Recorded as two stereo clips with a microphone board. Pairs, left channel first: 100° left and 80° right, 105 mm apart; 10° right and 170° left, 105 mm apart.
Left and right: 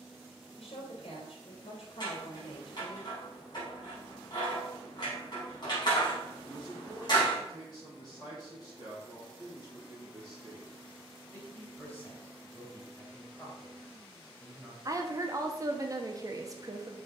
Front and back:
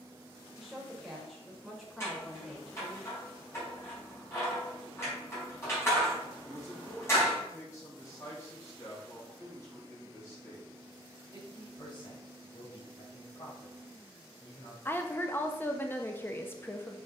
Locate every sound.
0.6 s a woman speaking: 80° left, 3.5 m
2.0 s scissors: 55° left, 4 m
6.4 s a man speaking: 55° left, 4.5 m
11.3 s a man speaking: 30° left, 3.5 m
14.8 s a woman speaking: 65° right, 1.0 m